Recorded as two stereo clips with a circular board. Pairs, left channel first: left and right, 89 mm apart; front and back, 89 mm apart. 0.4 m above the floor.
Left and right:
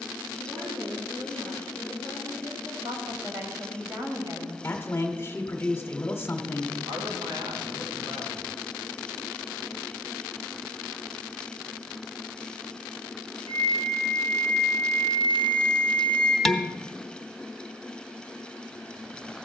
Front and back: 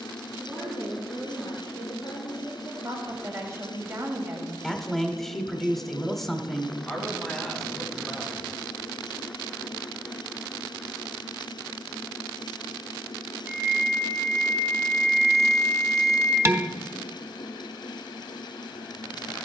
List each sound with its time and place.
0.4 s a woman speaking: 110° right, 3 m; by 2.7 s 65° right, 4 m
2.8 s a woman speaking: 135° right, 2.5 m
4.6 s a man speaking: 85° left, 0.9 m
6.9 s a man speaking: 85° right, 2.5 m
13.5 s a flute: 95° right, 2.5 m
16.4 s dishes clattering: 170° left, 0.6 m